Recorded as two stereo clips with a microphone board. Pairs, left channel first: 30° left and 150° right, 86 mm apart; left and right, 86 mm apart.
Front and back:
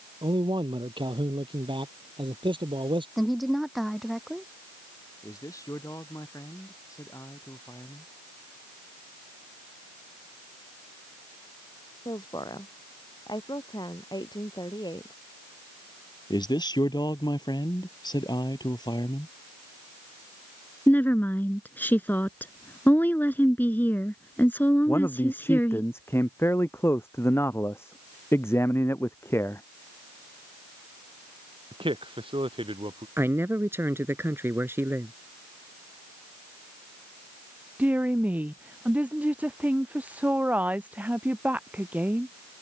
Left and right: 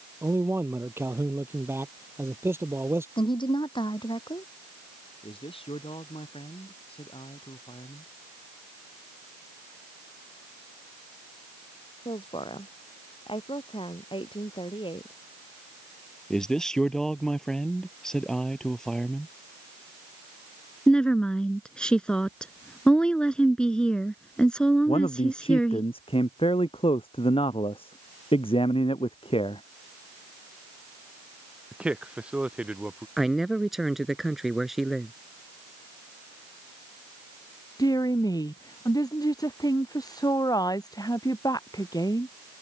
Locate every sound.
0.2 s a man speaking: 150° right
3.2 s a woman speaking: 120° left
5.2 s a man speaking: 80° left
12.1 s a woman speaking: 70° left
16.3 s a man speaking: 5° left
20.9 s a woman speaking: 30° left
24.9 s a man speaking: 90° left
31.7 s a man speaking: 170° right
33.2 s a man speaking: 175° right
37.8 s a woman speaking: 135° left